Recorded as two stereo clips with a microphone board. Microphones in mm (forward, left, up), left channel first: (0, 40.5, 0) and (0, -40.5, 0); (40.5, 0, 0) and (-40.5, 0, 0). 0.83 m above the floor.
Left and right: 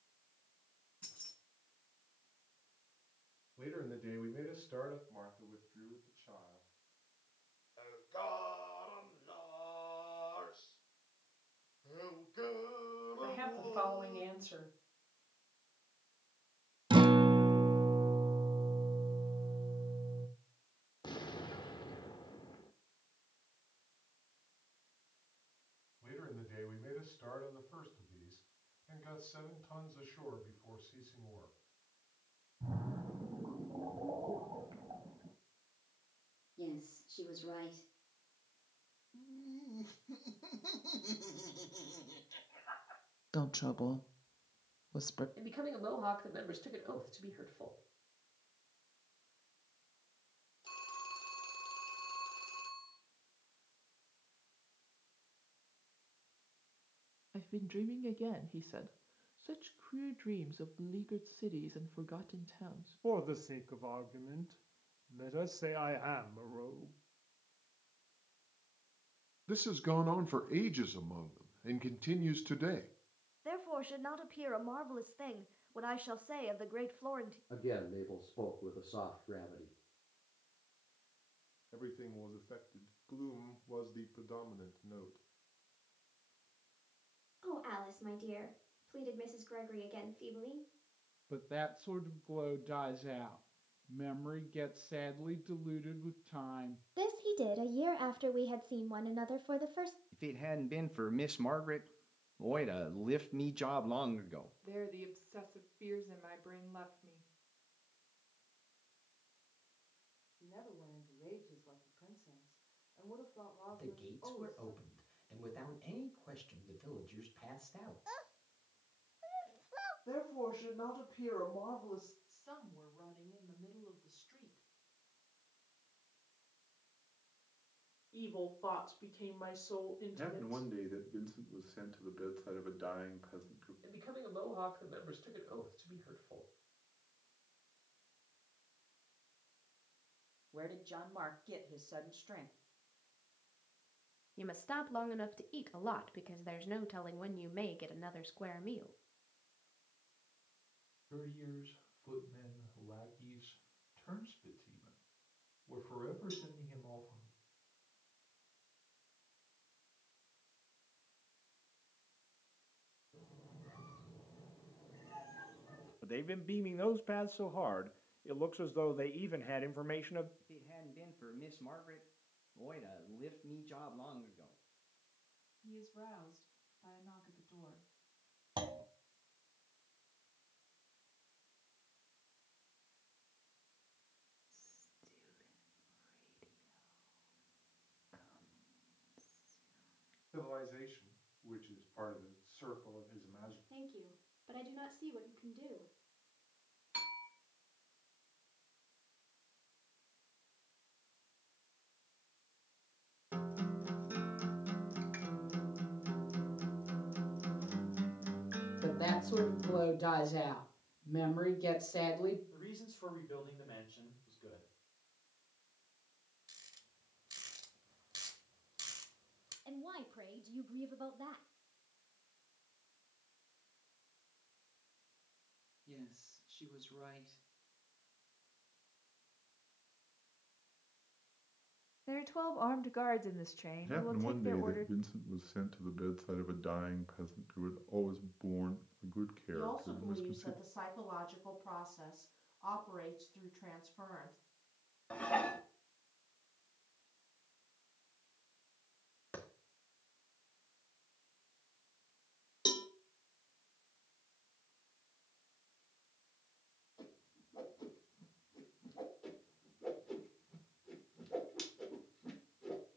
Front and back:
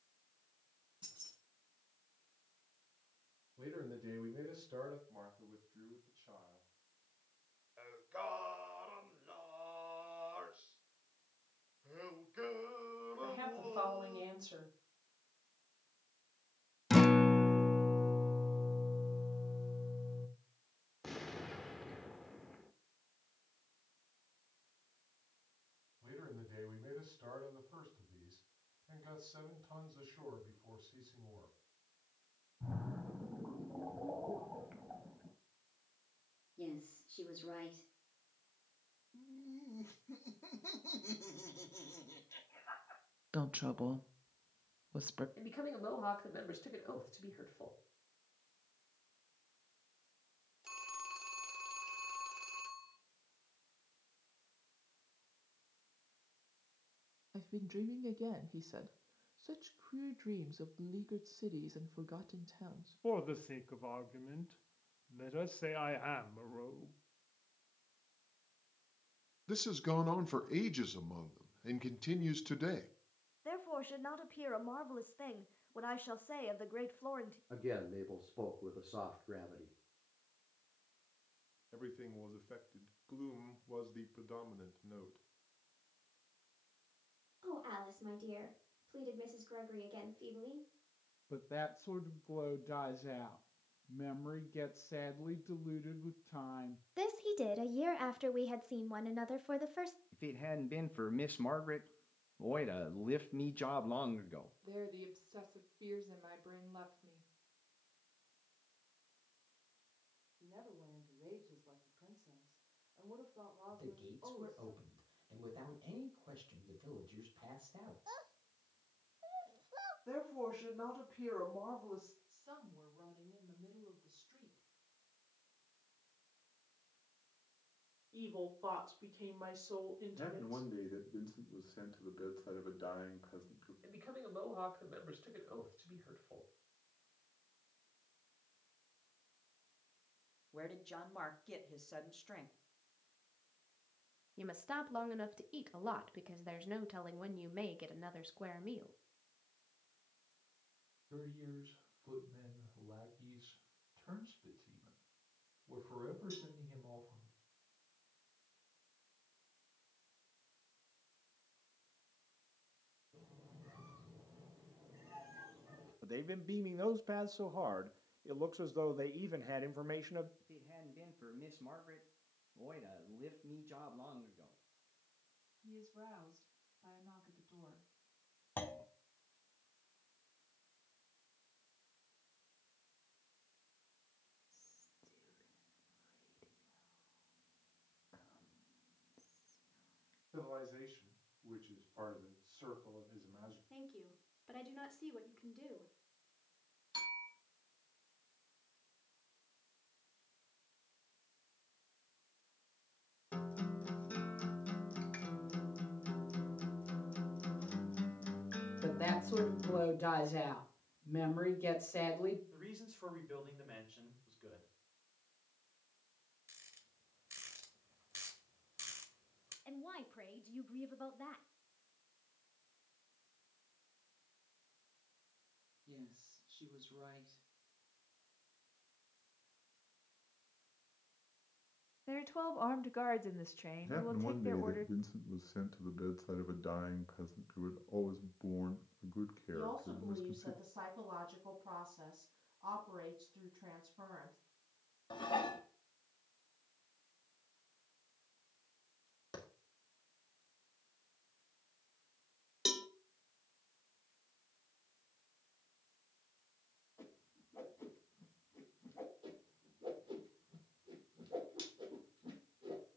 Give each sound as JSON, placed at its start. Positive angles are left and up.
{"t": 1.0, "sound": "keys jangling", "azimuth_deg": 165, "distance_m": 6.0}
{"t": 3.6, "sound": "a man speaking", "azimuth_deg": -160, "distance_m": 3.5}
{"t": 5.1, "sound": "a man speaking", "azimuth_deg": -140, "distance_m": 4.0}
{"t": 7.8, "sound": "singing", "azimuth_deg": 105, "distance_m": 1.7}
{"t": 13.2, "sound": "a woman speaking", "azimuth_deg": -150, "distance_m": 4.5}
{"t": 16.9, "sound": "a guitar", "azimuth_deg": -90, "distance_m": 0.7}
{"t": 21.0, "sound": "an explosion", "azimuth_deg": 90, "distance_m": 0.7}
{"t": 26.0, "sound": "a man speaking", "azimuth_deg": 165, "distance_m": 7.0}
{"t": 32.6, "sound": "a splash", "azimuth_deg": -100, "distance_m": 3.0}
{"t": 36.6, "sound": "a woman speaking", "azimuth_deg": 75, "distance_m": 2.5}
{"t": 39.1, "sound": "laughter", "azimuth_deg": 55, "distance_m": 2.0}
{"t": 43.3, "sound": "a woman speaking", "azimuth_deg": 110, "distance_m": 0.6}
{"t": 45.4, "sound": "a woman speaking", "azimuth_deg": -50, "distance_m": 1.9}
{"t": 50.6, "sound": "a phone ringing", "azimuth_deg": 100, "distance_m": 1.8}
{"t": 57.3, "sound": "a woman speaking", "azimuth_deg": -150, "distance_m": 0.6}
{"t": 63.0, "sound": "a woman speaking", "azimuth_deg": -70, "distance_m": 0.7}
{"t": 69.5, "sound": "a man speaking", "azimuth_deg": -80, "distance_m": 0.7}
{"t": 73.5, "sound": "a woman speaking", "azimuth_deg": -40, "distance_m": 0.8}
{"t": 77.5, "sound": "a man speaking", "azimuth_deg": 100, "distance_m": 1.4}
{"t": 81.7, "sound": "a man speaking", "azimuth_deg": 80, "distance_m": 1.0}
{"t": 87.4, "sound": "a woman speaking", "azimuth_deg": -170, "distance_m": 3.0}
{"t": 91.3, "sound": "a woman speaking", "azimuth_deg": -25, "distance_m": 0.6}
{"t": 97.0, "sound": "a woman speaking", "azimuth_deg": -95, "distance_m": 0.9}
{"t": 100.1, "sound": "a man speaking", "azimuth_deg": -25, "distance_m": 0.6}
{"t": 104.6, "sound": "a woman speaking", "azimuth_deg": -155, "distance_m": 1.7}
{"t": 110.4, "sound": "a woman speaking", "azimuth_deg": 145, "distance_m": 3.0}
{"t": 113.7, "sound": "a man speaking", "azimuth_deg": 175, "distance_m": 4.0}
{"t": 118.1, "sound": "a child speaking", "azimuth_deg": -165, "distance_m": 0.6}
{"t": 120.1, "sound": "a woman speaking", "azimuth_deg": 90, "distance_m": 2.0}
{"t": 122.3, "sound": "a woman speaking", "azimuth_deg": 180, "distance_m": 5.5}
{"t": 128.1, "sound": "a woman speaking", "azimuth_deg": 140, "distance_m": 3.0}
{"t": 130.1, "sound": "a man speaking", "azimuth_deg": -10, "distance_m": 2.5}
{"t": 133.8, "sound": "a woman speaking", "azimuth_deg": -110, "distance_m": 3.5}
{"t": 140.5, "sound": "a man speaking", "azimuth_deg": -85, "distance_m": 1.6}
{"t": 144.4, "sound": "a woman speaking", "azimuth_deg": 130, "distance_m": 0.9}
{"t": 151.1, "sound": "a man speaking", "azimuth_deg": 150, "distance_m": 6.0}
{"t": 156.3, "sound": "a cowbell", "azimuth_deg": -130, "distance_m": 3.0}
{"t": 163.1, "sound": "a squeak", "azimuth_deg": 135, "distance_m": 5.0}
{"t": 166.0, "sound": "a man speaking", "azimuth_deg": 150, "distance_m": 0.6}
{"t": 170.4, "sound": "a man speaking", "azimuth_deg": 150, "distance_m": 1.1}
{"t": 175.6, "sound": "a woman speaking", "azimuth_deg": 140, "distance_m": 6.0}
{"t": 178.6, "sound": "a clunk", "azimuth_deg": -65, "distance_m": 0.9}
{"t": 184.5, "sound": "whispering", "azimuth_deg": 10, "distance_m": 0.7}
{"t": 190.3, "sound": "a man speaking", "azimuth_deg": 160, "distance_m": 6.5}
{"t": 193.7, "sound": "a woman speaking", "azimuth_deg": -85, "distance_m": 2.0}
{"t": 196.9, "sound": "a bell", "azimuth_deg": -160, "distance_m": 4.0}
{"t": 203.3, "sound": "a guitar", "azimuth_deg": -55, "distance_m": 0.7}
{"t": 208.8, "sound": "a woman speaking", "azimuth_deg": 65, "distance_m": 2.5}
{"t": 212.5, "sound": "a man speaking", "azimuth_deg": 100, "distance_m": 4.0}
{"t": 216.5, "sound": "a rattle", "azimuth_deg": -125, "distance_m": 1.3}
{"t": 219.7, "sound": "a woman speaking", "azimuth_deg": -70, "distance_m": 1.2}
{"t": 225.9, "sound": "a woman speaking", "azimuth_deg": -175, "distance_m": 2.0}
{"t": 232.1, "sound": "a woman speaking", "azimuth_deg": 50, "distance_m": 0.8}
{"t": 233.8, "sound": "a man speaking", "azimuth_deg": -10, "distance_m": 0.9}
{"t": 239.5, "sound": "a woman speaking", "azimuth_deg": 170, "distance_m": 5.5}
{"t": 245.1, "sound": "dishes clattering", "azimuth_deg": 15, "distance_m": 0.9}
{"t": 249.3, "sound": "a clap", "azimuth_deg": 25, "distance_m": 1.8}
{"t": 252.7, "sound": "a cowbell", "azimuth_deg": 95, "distance_m": 0.8}
{"t": 257.0, "sound": "a whoosh", "azimuth_deg": 60, "distance_m": 1.9}
{"t": 259.2, "sound": "a whoosh", "azimuth_deg": 175, "distance_m": 2.5}